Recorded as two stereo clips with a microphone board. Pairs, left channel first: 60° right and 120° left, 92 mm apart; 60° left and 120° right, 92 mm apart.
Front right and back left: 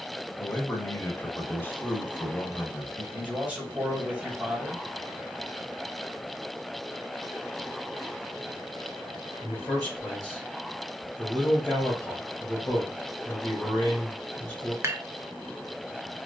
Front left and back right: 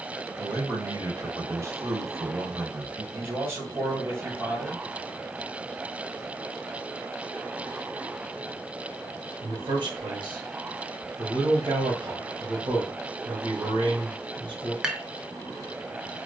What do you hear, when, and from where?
0.4 s a man speaking: 110° right, 1.1 m
3.1 s a man speaking: 170° right, 2.0 m
9.4 s a man speaking: 125° right, 1.9 m
14.8 s dishes clattering: 165° left, 0.6 m